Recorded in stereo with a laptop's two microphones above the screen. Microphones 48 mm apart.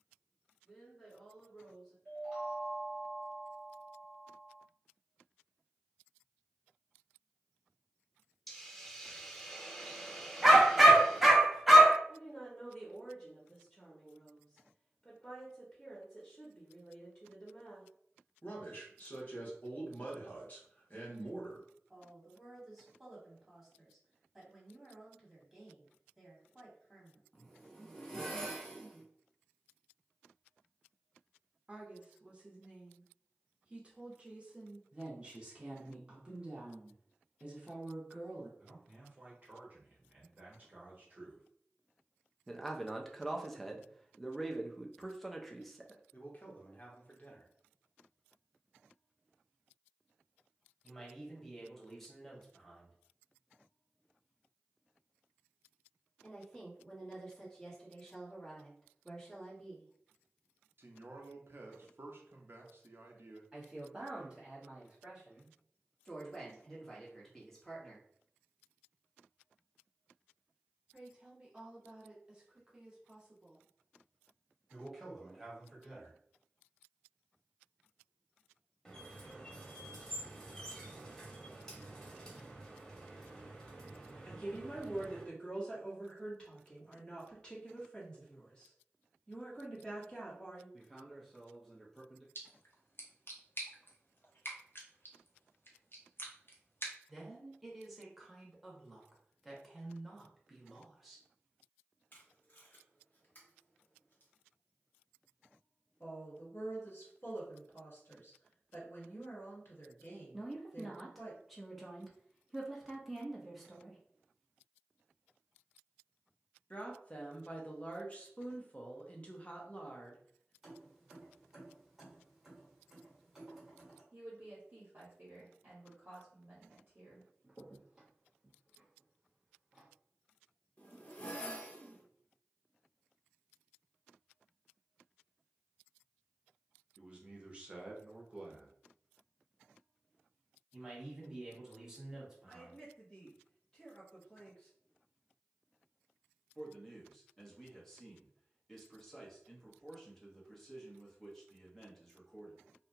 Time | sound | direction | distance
0.7 | a woman speaking | centre (ahead or behind) | 1.4 m
2.0 | a chime | 5° right (ahead or behind) | 1.3 m
8.5 | a hiss | 5° left (ahead or behind) | 0.8 m
10.4 | a dog barking | centre (ahead or behind) | 0.6 m
12.1 | a woman speaking | 20° left (ahead or behind) | 0.5 m
18.4 | a man speaking | 35° left (ahead or behind) | 1.1 m
21.9 | a woman speaking | centre (ahead or behind) | 1.7 m
27.3 | a zipper | 10° left (ahead or behind) | 1.0 m
31.7 | a woman speaking | 25° right (ahead or behind) | 0.6 m
34.9 | a woman speaking | 20° right (ahead or behind) | 0.8 m
38.6 | a man speaking | 40° right (ahead or behind) | 1.0 m
42.5 | a man speaking | 5° left (ahead or behind) | 0.6 m
46.1 | a man speaking | 35° left (ahead or behind) | 0.6 m
50.8 | a man speaking | 5° left (ahead or behind) | 0.7 m
56.2 | a woman speaking | 15° left (ahead or behind) | 1.6 m
60.8 | a man speaking | 50° right (ahead or behind) | 0.6 m
63.5 | a man speaking | 15° right (ahead or behind) | 1.4 m
66.0 | a woman speaking | 10° left (ahead or behind) | 1.3 m
70.9 | a woman speaking | 15° right (ahead or behind) | 0.8 m
74.7 | a man speaking | 5° right (ahead or behind) | 1.6 m
78.8 | a squeak | 15° left (ahead or behind) | 0.7 m
84.2 | a woman speaking | 20° left (ahead or behind) | 1.5 m
90.7 | a man speaking | centre (ahead or behind) | 0.6 m
92.3 | a splash | 50° left (ahead or behind) | 0.7 m
97.1 | a woman speaking | centre (ahead or behind) | 0.7 m
102.1 | tape being pulled | 45° left (ahead or behind) | 1.2 m
106.0 | a woman speaking | 55° left (ahead or behind) | 1.6 m
110.3 | a woman speaking | centre (ahead or behind) | 0.9 m
116.7 | a woman speaking | 30° left (ahead or behind) | 0.7 m
120.6 | keys jangling | 10° right (ahead or behind) | 1.6 m
124.1 | a woman speaking | 40° right (ahead or behind) | 1.0 m
127.4 | a crack | 10° right (ahead or behind) | 1.2 m
130.8 | a zipper | 30° left (ahead or behind) | 0.9 m
137.0 | a man speaking | 25° right (ahead or behind) | 0.6 m
140.7 | a man speaking | 10° right (ahead or behind) | 1.5 m
142.5 | a man speaking | 20° left (ahead or behind) | 0.9 m
146.6 | a man speaking | 10° left (ahead or behind) | 1.0 m